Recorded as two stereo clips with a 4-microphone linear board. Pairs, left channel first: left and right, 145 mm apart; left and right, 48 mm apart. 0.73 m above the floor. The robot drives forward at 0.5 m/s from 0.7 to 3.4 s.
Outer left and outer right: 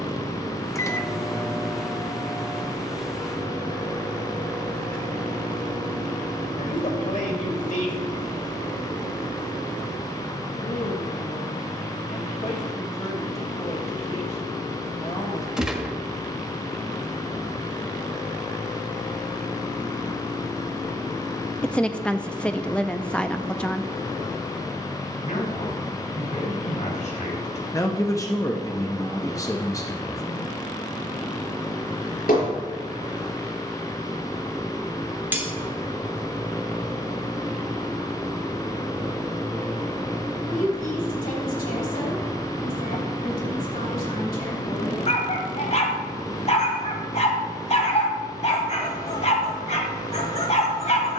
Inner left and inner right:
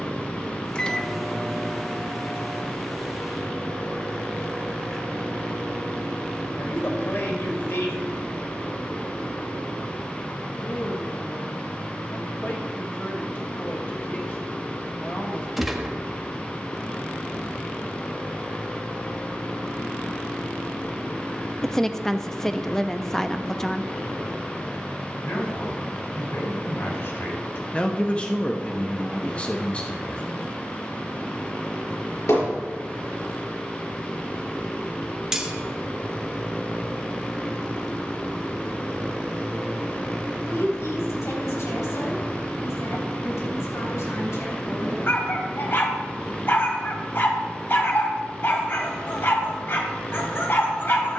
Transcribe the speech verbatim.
It's an expensive city to live in, sighed Uncle John. Now give us your opinion, Molly, said Mister Griffin. Will you please sit in this chair, sir? He said, pointing his father's armchair forward.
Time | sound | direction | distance
0.8 | a microwave | 20° left (ahead or behind) | 0.6 m
6.6 | a man speaking | 60° left (ahead or behind) | 3 m
10.6 | a woman speaking | 45° left (ahead or behind) | 1.8 m
15.6 | a gunshot | 5° right (ahead or behind) | 1.3 m
21.6 | a woman speaking | 10° left (ahead or behind) | 0.5 m
25.2 | a man speaking | 55° left (ahead or behind) | 3.5 m
27.7 | a man speaking | 25° left (ahead or behind) | 0.9 m
32.3 | hammering | 85° left | 5.5 m
35.3 | cutlery clinking | 15° right (ahead or behind) | 1.2 m
40.5 | a woman speaking | 75° left (ahead or behind) | 4 m
45.1 | a dog barking | 50° left (ahead or behind) | 1.6 m